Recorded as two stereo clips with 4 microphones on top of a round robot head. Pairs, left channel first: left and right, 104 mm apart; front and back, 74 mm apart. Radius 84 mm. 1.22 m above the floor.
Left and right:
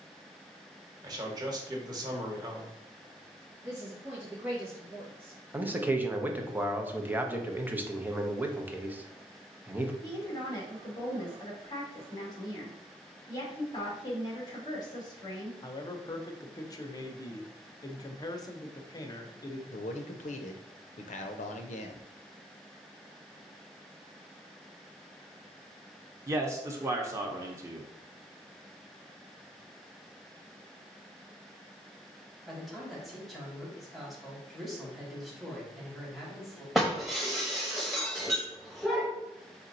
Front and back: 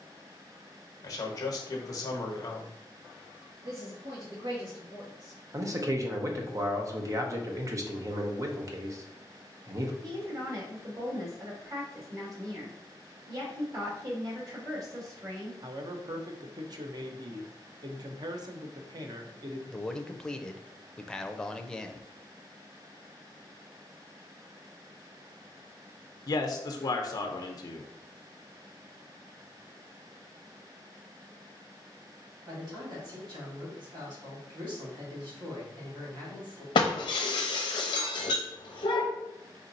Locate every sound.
1.0 s a man speaking: 40° right, 1.0 m
3.6 s a woman speaking: 165° right, 1.5 m
5.5 s a man speaking: 160° right, 0.8 m
10.0 s a woman speaking: 140° left, 1.9 m
15.6 s a man speaking: 145° left, 0.7 m
19.7 s a man speaking: 80° left, 0.6 m
26.3 s a man speaking: 30° right, 0.6 m
32.5 s a man speaking: straight behind, 2 m
36.8 s breaking glass: straight ahead, 0.7 m